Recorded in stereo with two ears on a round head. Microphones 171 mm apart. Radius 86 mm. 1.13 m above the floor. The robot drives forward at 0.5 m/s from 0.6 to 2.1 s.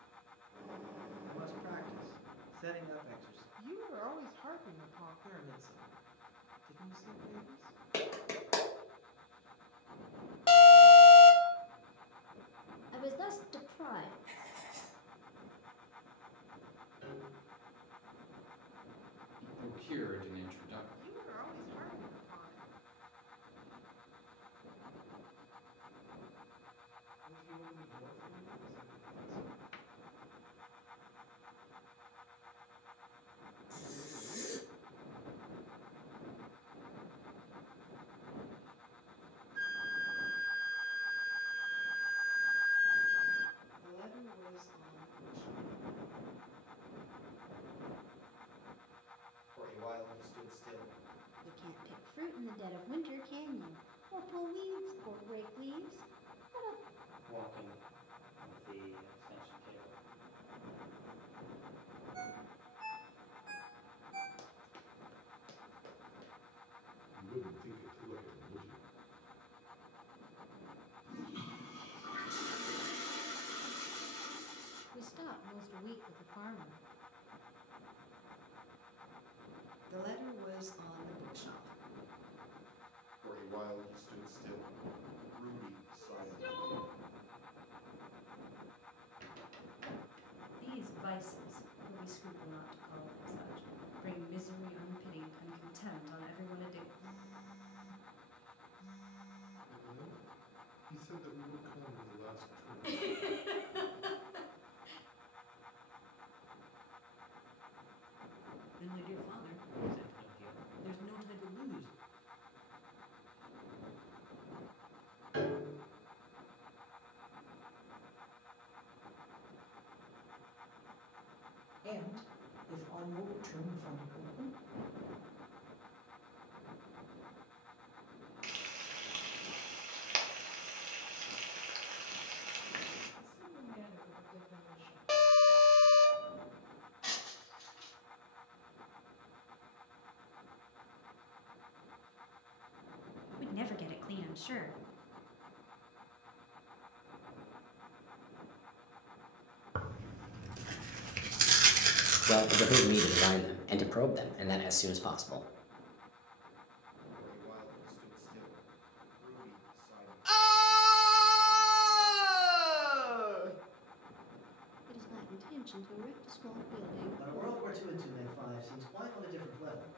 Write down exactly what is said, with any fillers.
I must practice. Setting up exercise. You are always harping upon pyramid song. Didn't you sleep, Davis? I was thus deprived. Procured an introduction. You are always harping upon it. Won't you open the door for me, said the professor. The letter was on parchment. For a while he stood still. You can't pick fruit in the dead of winter, can you? Or pull weeds, or rake leaves? What a... Walking with the extension cable. You wouldn't think it to look at him, would you? We stopped most a week with the farmer. The letter was on the bookshelf. For a while he stood still, broody, silent. These vices, for we scruple not to call them such, bring misery unpitied and contempt on everyone a day. And he said that we would come to the last train. Then, my dear father, said Pinocchio, there's no time to lose. And if I were return to find it open? A simple matter for the definition. We'd never get it clean, I'm sure. Well, it behooves me to design them, and to probe them, and that as soon as possible. For a while he stood still, broody, silent. Oh! It is my intention to erect a small building. But a World War Two and two make five seems quite on a different level.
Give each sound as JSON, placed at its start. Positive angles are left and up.
{"t": 1.3, "sound": "a man speaking", "side_deg": -75, "distance_m": 0.8}
{"t": 3.6, "sound": "a woman speaking", "side_deg": -25, "distance_m": 0.6}
{"t": 5.2, "sound": "a woman speaking", "side_deg": -15, "distance_m": 1.1}
{"t": 7.9, "sound": "a clap", "side_deg": 15, "distance_m": 1.4}
{"t": 10.5, "sound": "an alarm", "side_deg": 30, "distance_m": 1.0}
{"t": 12.9, "sound": "a woman speaking", "side_deg": 25, "distance_m": 0.9}
{"t": 14.2, "sound": "writing", "side_deg": -40, "distance_m": 1.6}
{"t": 17.0, "sound": "a piano", "side_deg": -55, "distance_m": 2.5}
{"t": 19.4, "sound": "a man speaking", "side_deg": -40, "distance_m": 2.5}
{"t": 20.9, "sound": "a woman speaking", "side_deg": -70, "distance_m": 0.9}
{"t": 27.2, "sound": "a man speaking", "side_deg": 15, "distance_m": 3.0}
{"t": 29.7, "sound": "a cupboard door", "side_deg": 60, "distance_m": 0.6}
{"t": 33.7, "sound": "a zipper", "side_deg": 20, "distance_m": 1.8}
{"t": 39.5, "sound": "a flute", "side_deg": -45, "distance_m": 3.0}
{"t": 43.8, "sound": "a woman speaking", "side_deg": -25, "distance_m": 3.0}
{"t": 49.6, "sound": "a man speaking", "side_deg": 0, "distance_m": 3.0}
{"t": 51.4, "sound": "a woman speaking", "side_deg": -25, "distance_m": 0.6}
{"t": 56.9, "sound": "footsteps", "side_deg": -20, "distance_m": 3.5}
{"t": 62.1, "sound": "a ringtone", "side_deg": -25, "distance_m": 1.1}
{"t": 64.4, "sound": "running footsteps", "side_deg": 30, "distance_m": 1.4}
{"t": 67.2, "sound": "a man speaking", "side_deg": -70, "distance_m": 2.0}
{"t": 71.0, "sound": "a toilet flushing", "side_deg": 15, "distance_m": 3.0}
{"t": 74.9, "sound": "a woman speaking", "side_deg": 20, "distance_m": 0.9}
{"t": 79.9, "sound": "a woman speaking", "side_deg": -60, "distance_m": 1.0}
{"t": 83.2, "sound": "a man speaking", "side_deg": -85, "distance_m": 1.7}
{"t": 86.0, "sound": "crying", "side_deg": 50, "distance_m": 1.1}
{"t": 89.2, "sound": "a squeak", "side_deg": -45, "distance_m": 1.1}
{"t": 90.6, "sound": "a woman speaking", "side_deg": 75, "distance_m": 1.4}
{"t": 97.0, "sound": "a phone buzzing", "side_deg": 20, "distance_m": 1.1}
{"t": 99.7, "sound": "a man speaking", "side_deg": 80, "distance_m": 1.4}
{"t": 102.8, "sound": "a giggle", "side_deg": 10, "distance_m": 1.6}
{"t": 108.8, "sound": "a man speaking", "side_deg": 45, "distance_m": 1.3}
{"t": 115.3, "sound": "a piano", "side_deg": -65, "distance_m": 2.0}
{"t": 121.8, "sound": "a woman speaking", "side_deg": -20, "distance_m": 3.5}
{"t": 128.4, "sound": "frying", "side_deg": -40, "distance_m": 0.9}
{"t": 133.2, "sound": "a woman speaking", "side_deg": 0, "distance_m": 1.9}
{"t": 135.1, "sound": "an alarm", "side_deg": 0, "distance_m": 1.4}
{"t": 137.0, "sound": "breaking glass", "side_deg": 0, "distance_m": 3.0}
{"t": 143.4, "sound": "a woman speaking", "side_deg": 60, "distance_m": 0.9}
{"t": 149.8, "sound": "tearing paper", "side_deg": -45, "distance_m": 0.7}
{"t": 152.3, "sound": "a man speaking", "side_deg": 15, "distance_m": 0.8}
{"t": 157.2, "sound": "a man speaking", "side_deg": -50, "distance_m": 1.3}
{"t": 160.2, "sound": "a scream", "side_deg": -5, "distance_m": 1.0}
{"t": 164.9, "sound": "a woman speaking", "side_deg": 5, "distance_m": 0.6}
{"t": 167.2, "sound": "a man speaking", "side_deg": -30, "distance_m": 3.5}